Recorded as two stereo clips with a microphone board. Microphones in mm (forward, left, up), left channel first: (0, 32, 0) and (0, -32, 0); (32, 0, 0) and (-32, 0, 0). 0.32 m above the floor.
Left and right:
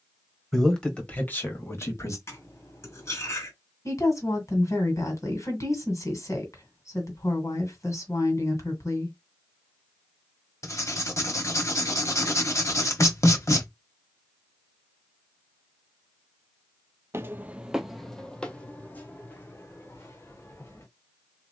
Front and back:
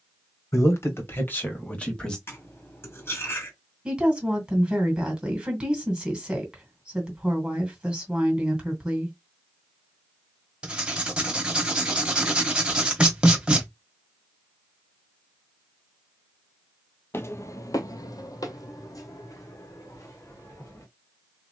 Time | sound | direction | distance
0.5 | a man speaking | 5° left | 1.5 m
2.3 | cutlery clinking | 50° left | 1.9 m
3.9 | a woman speaking | 105° left | 2 m
10.6 | writing | 110° left | 1.2 m
17.1 | footsteps | 45° right | 0.5 m